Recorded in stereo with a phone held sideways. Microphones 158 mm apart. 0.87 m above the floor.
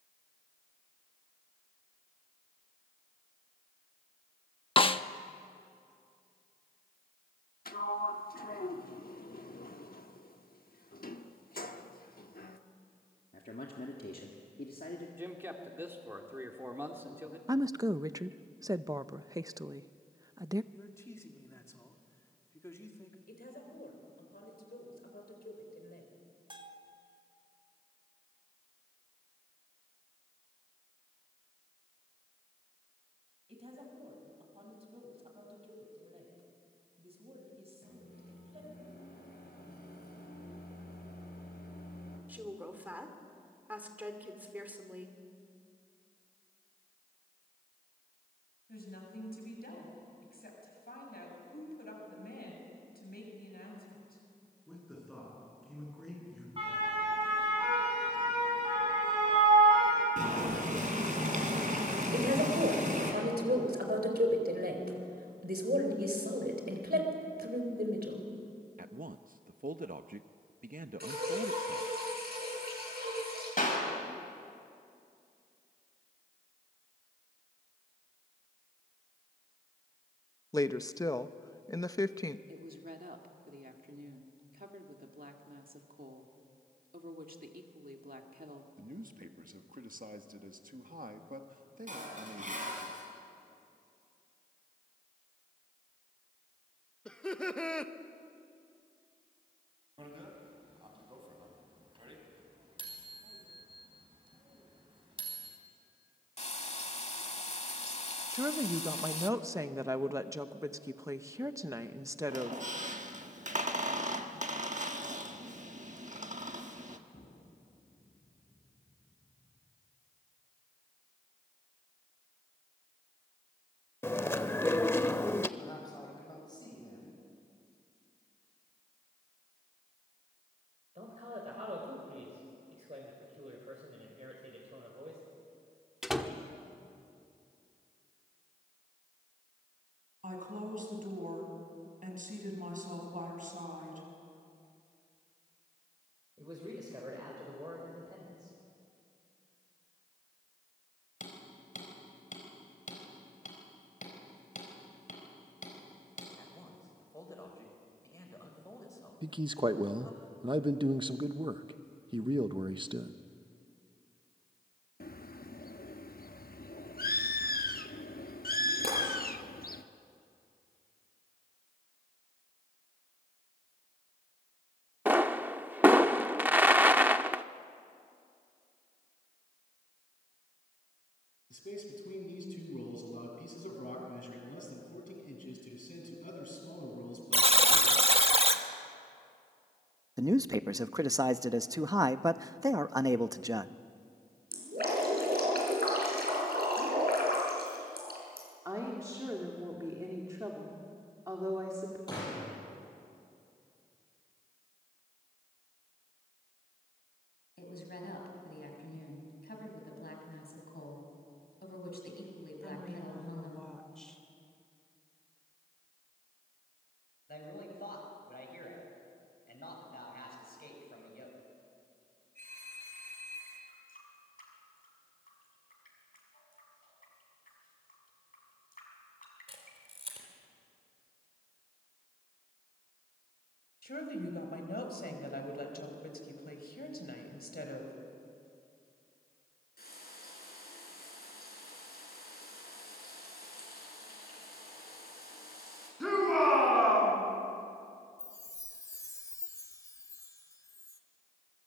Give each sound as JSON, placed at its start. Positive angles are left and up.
{"t": 4.8, "sound": "a snare drum", "side_deg": 35, "distance_m": 0.7}
{"t": 7.7, "sound": "a sliding door", "side_deg": 70, "distance_m": 1.1}
{"t": 13.3, "sound": "a man speaking", "side_deg": 70, "distance_m": 1.7}
{"t": 15.2, "sound": "a man speaking", "side_deg": -15, "distance_m": 2.5}
{"t": 17.5, "sound": "a woman speaking", "side_deg": -20, "distance_m": 0.5}
{"t": 20.7, "sound": "a man speaking", "side_deg": 15, "distance_m": 2.0}
{"t": 23.3, "sound": "a woman speaking", "side_deg": 75, "distance_m": 4.5}
{"t": 26.5, "sound": "a bell", "side_deg": -35, "distance_m": 1.7}
{"t": 33.5, "sound": "a woman speaking", "side_deg": -40, "distance_m": 6.0}
{"t": 37.8, "sound": "a microwave", "side_deg": 85, "distance_m": 4.0}
{"t": 42.3, "sound": "a woman speaking", "side_deg": -10, "distance_m": 2.5}
{"t": 48.7, "sound": "a woman speaking", "side_deg": 75, "distance_m": 6.5}
{"t": 54.7, "sound": "a man speaking", "side_deg": 0, "distance_m": 9.5}
{"t": 56.6, "sound": "a siren", "side_deg": -35, "distance_m": 9.5}
{"t": 60.2, "sound": "boiling", "side_deg": -55, "distance_m": 4.0}
{"t": 62.1, "sound": "a woman speaking", "side_deg": -80, "distance_m": 4.0}
{"t": 68.8, "sound": "a man speaking", "side_deg": -60, "distance_m": 0.5}
{"t": 71.0, "sound": "dripping", "side_deg": -85, "distance_m": 9.0}
{"t": 73.6, "sound": "a clap", "side_deg": 60, "distance_m": 5.5}
{"t": 80.5, "sound": "a woman speaking", "side_deg": 25, "distance_m": 0.7}
{"t": 82.5, "sound": "a woman speaking", "side_deg": -65, "distance_m": 2.0}
{"t": 88.8, "sound": "a man speaking", "side_deg": -60, "distance_m": 1.5}
{"t": 91.9, "sound": "dishes clattering", "side_deg": -55, "distance_m": 5.5}
{"t": 97.0, "sound": "laughter", "side_deg": 5, "distance_m": 0.9}
{"t": 100.0, "sound": "a bicycle bell", "side_deg": -35, "distance_m": 4.5}
{"t": 106.4, "sound": "frying", "side_deg": 40, "distance_m": 0.9}
{"t": 108.3, "sound": "a woman speaking", "side_deg": -20, "distance_m": 0.9}
{"t": 112.3, "sound": "a squeak", "side_deg": -50, "distance_m": 1.3}
{"t": 117.1, "sound": "an explosion", "side_deg": 50, "distance_m": 4.0}
{"t": 124.0, "sound": "chewing", "side_deg": 15, "distance_m": 0.8}
{"t": 125.6, "sound": "a man speaking", "side_deg": 25, "distance_m": 5.0}
{"t": 130.9, "sound": "a man speaking", "side_deg": -45, "distance_m": 3.5}
{"t": 136.0, "sound": "a door slam", "side_deg": 0, "distance_m": 1.6}
{"t": 140.2, "sound": "a woman speaking", "side_deg": -55, "distance_m": 5.5}
{"t": 146.4, "sound": "a man speaking", "side_deg": -25, "distance_m": 4.0}
{"t": 151.2, "sound": "hammering", "side_deg": 55, "distance_m": 4.5}
{"t": 156.4, "sound": "a man speaking", "side_deg": 20, "distance_m": 5.0}
{"t": 159.2, "sound": "a man speaking", "side_deg": -30, "distance_m": 0.7}
{"t": 165.0, "sound": "a bird", "side_deg": 70, "distance_m": 0.8}
{"t": 168.8, "sound": "tapping", "side_deg": -75, "distance_m": 9.0}
{"t": 175.1, "sound": "a pop", "side_deg": -10, "distance_m": 0.6}
{"t": 181.5, "sound": "a man speaking", "side_deg": 60, "distance_m": 6.5}
{"t": 187.3, "sound": "a buzzer", "side_deg": -40, "distance_m": 1.2}
{"t": 190.2, "sound": "a man speaking", "side_deg": -20, "distance_m": 0.6}
{"t": 194.5, "sound": "dripping", "side_deg": -90, "distance_m": 5.5}
{"t": 198.7, "sound": "a woman speaking", "side_deg": -20, "distance_m": 2.0}
{"t": 202.1, "sound": "a gunshot", "side_deg": 25, "distance_m": 8.0}
{"t": 207.6, "sound": "a woman speaking", "side_deg": 85, "distance_m": 5.5}
{"t": 212.6, "sound": "a woman speaking", "side_deg": 5, "distance_m": 3.0}
{"t": 217.3, "sound": "a man speaking", "side_deg": 75, "distance_m": 6.0}
{"t": 222.3, "sound": "a phone ringing", "side_deg": -50, "distance_m": 8.0}
{"t": 223.7, "sound": "a running tap", "side_deg": 65, "distance_m": 5.5}
{"t": 229.5, "sound": "a camera shutter", "side_deg": -40, "distance_m": 3.5}
{"t": 233.8, "sound": "a woman speaking", "side_deg": 85, "distance_m": 4.0}
{"t": 239.8, "sound": "frying", "side_deg": 80, "distance_m": 6.5}
{"t": 246.0, "sound": "a shout", "side_deg": 0, "distance_m": 8.0}
{"t": 248.2, "sound": "a chime", "side_deg": 20, "distance_m": 1.4}